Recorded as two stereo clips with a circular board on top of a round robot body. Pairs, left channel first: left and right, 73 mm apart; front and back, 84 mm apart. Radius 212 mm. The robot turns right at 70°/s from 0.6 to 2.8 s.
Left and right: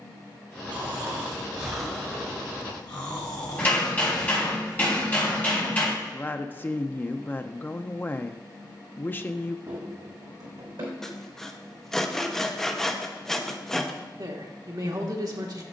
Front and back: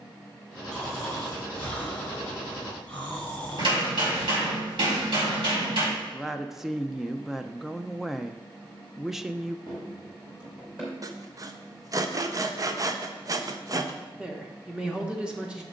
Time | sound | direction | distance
0.7 | snoring | 80° right | 1.2 m
3.6 | hammering | 155° left | 3.5 m
6.0 | a woman speaking | 100° left | 0.7 m
9.7 | running footsteps | 125° right | 1.1 m
11.0 | sawing | 170° left | 1.0 m
14.2 | a man speaking | 105° right | 1.6 m